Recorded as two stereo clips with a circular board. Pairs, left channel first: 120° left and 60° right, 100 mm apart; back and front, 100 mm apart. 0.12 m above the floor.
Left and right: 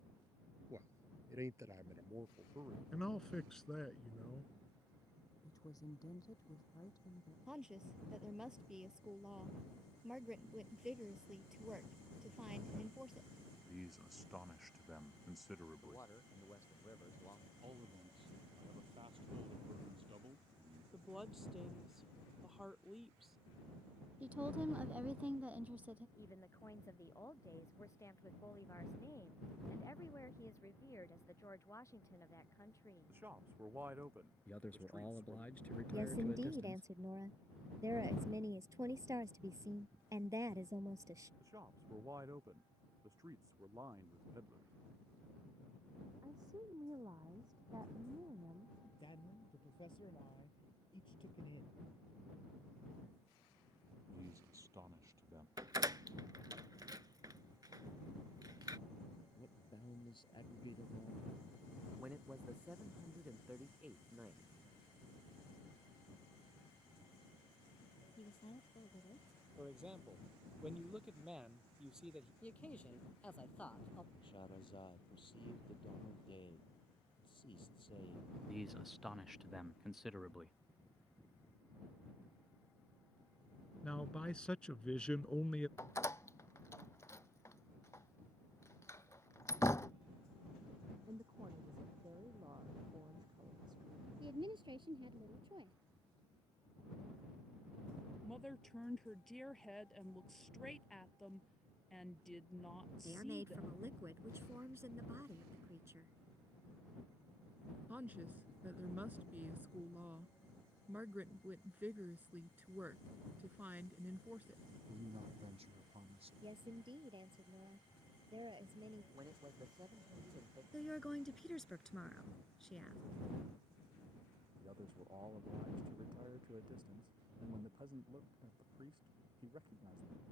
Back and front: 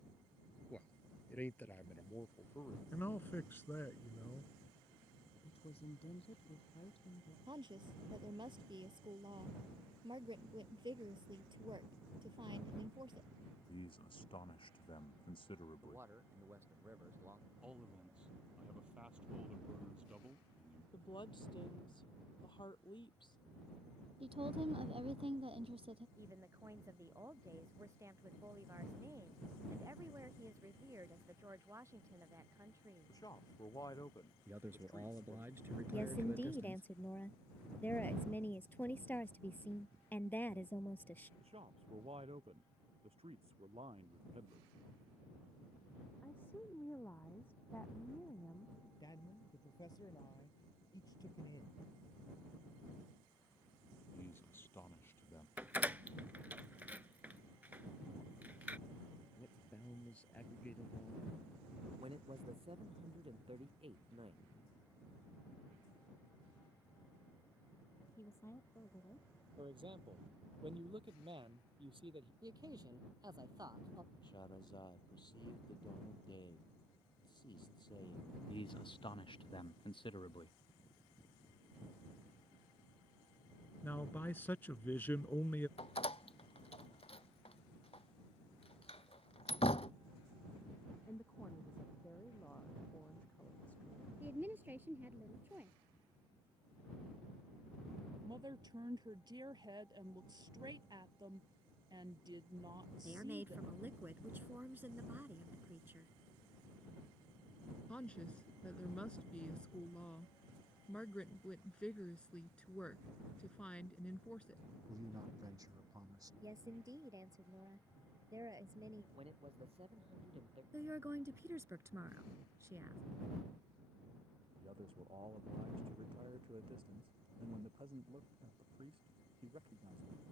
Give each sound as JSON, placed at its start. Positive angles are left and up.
{"t": 0.7, "sound": "a man speaking", "azimuth_deg": -105}
{"t": 2.9, "sound": "a man speaking", "azimuth_deg": -165}
{"t": 5.4, "sound": "a woman speaking", "azimuth_deg": 170}
{"t": 7.5, "sound": "a woman speaking", "azimuth_deg": 25}
{"t": 13.7, "sound": "a man speaking", "azimuth_deg": -150}
{"t": 15.8, "sound": "a man speaking", "azimuth_deg": 60}
{"t": 17.6, "sound": "a man speaking", "azimuth_deg": -75}
{"t": 20.9, "sound": "a woman speaking", "azimuth_deg": -145}
{"t": 24.2, "sound": "a woman speaking", "azimuth_deg": 15}
{"t": 26.2, "sound": "a woman speaking", "azimuth_deg": 60}
{"t": 33.1, "sound": "a man speaking", "azimuth_deg": -130}
{"t": 34.5, "sound": "a man speaking", "azimuth_deg": 55}
{"t": 35.9, "sound": "a woman speaking", "azimuth_deg": -110}
{"t": 41.4, "sound": "a man speaking", "azimuth_deg": -5}
{"t": 46.2, "sound": "a woman speaking", "azimuth_deg": -110}
{"t": 49.0, "sound": "a man speaking", "azimuth_deg": 140}
{"t": 54.1, "sound": "a man speaking", "azimuth_deg": -115}
{"t": 55.6, "sound": "a door slam", "azimuth_deg": -65}
{"t": 59.4, "sound": "a man speaking", "azimuth_deg": 105}
{"t": 62.0, "sound": "a man speaking", "azimuth_deg": 20}
{"t": 68.2, "sound": "a woman speaking", "azimuth_deg": 120}
{"t": 69.6, "sound": "a man speaking", "azimuth_deg": 25}
{"t": 72.4, "sound": "a man speaking", "azimuth_deg": 45}
{"t": 74.1, "sound": "a man speaking", "azimuth_deg": 145}
{"t": 78.5, "sound": "a man speaking", "azimuth_deg": -150}
{"t": 83.8, "sound": "a man speaking", "azimuth_deg": 180}
{"t": 85.8, "sound": "a door slam", "azimuth_deg": 180}
{"t": 91.1, "sound": "a woman speaking", "azimuth_deg": -105}
{"t": 94.2, "sound": "a woman speaking", "azimuth_deg": -65}
{"t": 98.2, "sound": "a woman speaking", "azimuth_deg": 35}
{"t": 103.0, "sound": "a woman speaking", "azimuth_deg": -45}
{"t": 107.9, "sound": "a woman speaking", "azimuth_deg": -115}
{"t": 114.9, "sound": "a man speaking", "azimuth_deg": -50}
{"t": 116.4, "sound": "a woman speaking", "azimuth_deg": -45}
{"t": 119.1, "sound": "a man speaking", "azimuth_deg": -15}
{"t": 120.7, "sound": "a woman speaking", "azimuth_deg": 40}
{"t": 124.6, "sound": "a man speaking", "azimuth_deg": -25}